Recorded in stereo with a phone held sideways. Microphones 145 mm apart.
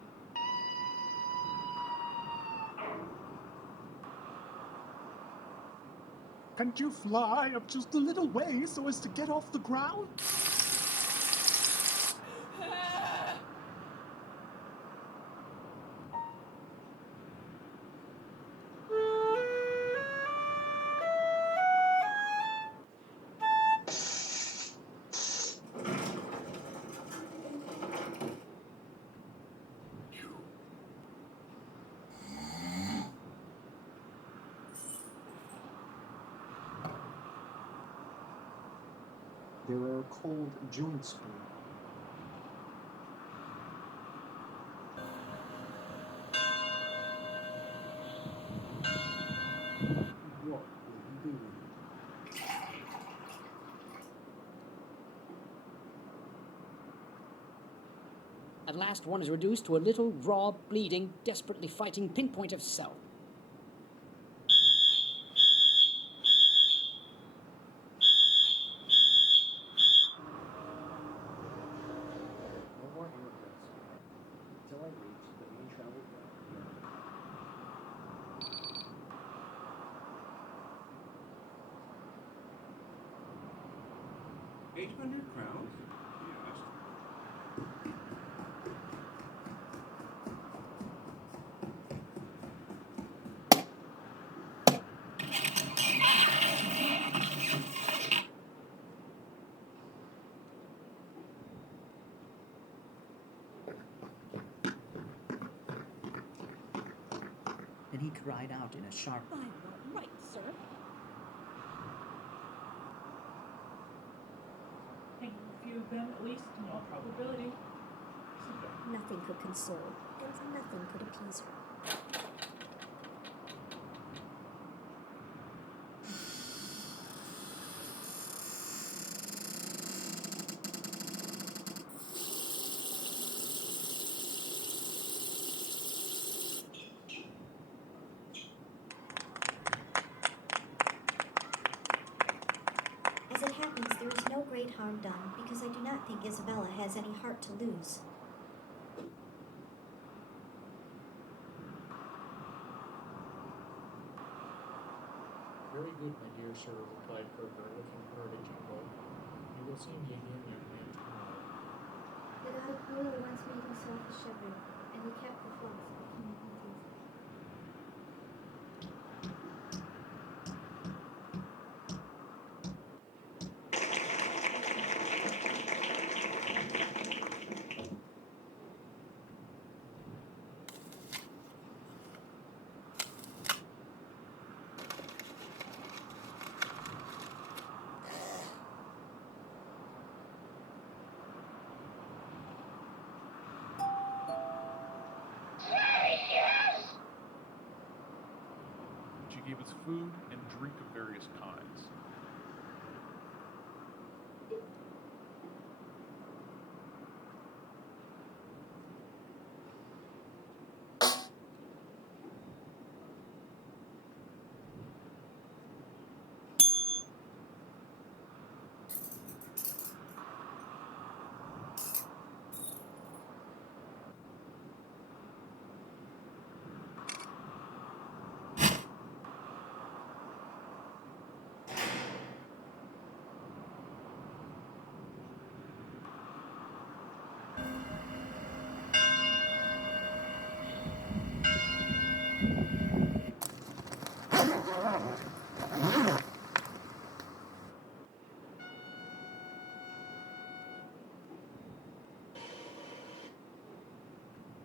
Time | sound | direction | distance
0.3 | a scream | 65° left (ahead or behind) | 0.7 m
2.8 | a clunk | 55° left (ahead or behind) | 2.5 m
6.6 | a man speaking | 25° left (ahead or behind) | 0.6 m
10.2 | frying | 15° right (ahead or behind) | 0.7 m
12.2 | a gasp | 30° left (ahead or behind) | 3.5 m
16.1 | a piano | 45° left (ahead or behind) | 1.1 m
18.9 | a flute | 5° left (ahead or behind) | 1.5 m
23.9 | breaking glass | 25° left (ahead or behind) | 2.5 m
25.6 | a sliding door | 65° left (ahead or behind) | 2.5 m
30.1 | whispering | 15° left (ahead or behind) | 1.4 m
32.1 | snoring | 80° left | 4 m
34.7 | keys jangling | 60° left (ahead or behind) | 8 m
36.8 | a thud | 35° left (ahead or behind) | 5 m
39.6 | a man speaking | 25° right (ahead or behind) | 0.8 m
45.0 | a bell | 45° left (ahead or behind) | 0.7 m
50.2 | a man speaking | 75° left (ahead or behind) | 1.6 m
52.3 | a splash | 85° left | 6.5 m
58.7 | a man speaking | 40° left (ahead or behind) | 0.6 m
64.5 | a fire alarm | centre (ahead or behind) | 0.9 m
70.2 | running footsteps | 65° left (ahead or behind) | 5 m
72.8 | a man speaking | 15° left (ahead or behind) | 1.2 m
78.4 | an alarm clock | 40° left (ahead or behind) | 2.5 m
84.8 | a man speaking | 65° left (ahead or behind) | 4 m
87.6 | running footsteps | 65° left (ahead or behind) | 5 m
93.5 | an alarm | 25° right (ahead or behind) | 0.6 m
95.2 | a sliding door | 50° right (ahead or behind) | 0.9 m
103.7 | running footsteps | 45° left (ahead or behind) | 7.5 m
107.9 | a man speaking | 80° left | 0.9 m
109.3 | a woman speaking | 45° right (ahead or behind) | 0.8 m
115.2 | a woman speaking | 90° left | 8.5 m
118.8 | a woman speaking | 65° left (ahead or behind) | 1.1 m
121.8 | a rattle | 10° right (ahead or behind) | 0.6 m
126.0 | a cupboard door | 80° left | 10 m
131.9 | a running tap | 30° left (ahead or behind) | 0.8 m
136.7 | a squeak | 75° left (ahead or behind) | 7 m
138.9 | a clap | 15° right (ahead or behind) | 0.7 m
143.3 | a woman speaking | 55° left (ahead or behind) | 3 m
149.0 | a whoosh | 35° left (ahead or behind) | 2 m
155.7 | a man speaking | 30° left (ahead or behind) | 2.5 m
162.4 | a woman speaking | 80° left | 8 m
168.8 | tapping | 65° left (ahead or behind) | 9.5 m
173.7 | a clap | 55° left (ahead or behind) | 0.8 m
180.7 | chewing | 10° right (ahead or behind) | 1.3 m
184.8 | crumpling | 20° right (ahead or behind) | 1.1 m
188.0 | a squeak | 65° left (ahead or behind) | 3 m
193.8 | a doorbell | 85° left | 8.5 m
195.6 | a scream | 70° left (ahead or behind) | 6.5 m
199.3 | a man speaking | 10° right (ahead or behind) | 0.9 m
204.5 | a cowbell | 70° left (ahead or behind) | 4.5 m
211.0 | a snare drum | 30° left (ahead or behind) | 0.5 m
216.6 | a bell | 40° right (ahead or behind) | 0.8 m
218.9 | keys jangling | 55° left (ahead or behind) | 7 m
222.5 | keys jangling | 50° left (ahead or behind) | 2.5 m
227.1 | a camera shutter | 85° right | 1.0 m
228.6 | a whoosh | 55° right (ahead or behind) | 1.2 m
231.7 | a door slam | 70° left (ahead or behind) | 7 m
237.6 | a bell | 70° right (ahead or behind) | 1.3 m
243.4 | a zipper | 25° right (ahead or behind) | 0.6 m
248.6 | a trumpet | 75° left (ahead or behind) | 9.5 m
252.3 | a drawer | 45° left (ahead or behind) | 2 m